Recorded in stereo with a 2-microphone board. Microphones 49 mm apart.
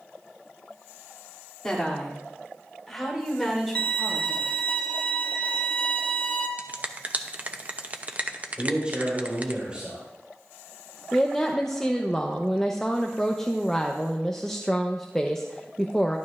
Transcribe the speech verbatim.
Said I, how do you manage politics? Give me a chair for a minute or so. We had not been seated long when I saw an approaching arrival in Missus Strong's face before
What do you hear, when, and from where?
1.6 s a woman speaking: 15° left (ahead or behind), 2.5 m; by 4.7 s 5° right (ahead or behind), 4.5 m
3.8 s a violin: 20° left (ahead or behind), 1.0 m
6.6 s a finger snap: 30° right (ahead or behind), 0.6 m
8.6 s a man speaking: 20° right (ahead or behind), 4 m
11.1 s a woman speaking: 10° left (ahead or behind), 0.7 m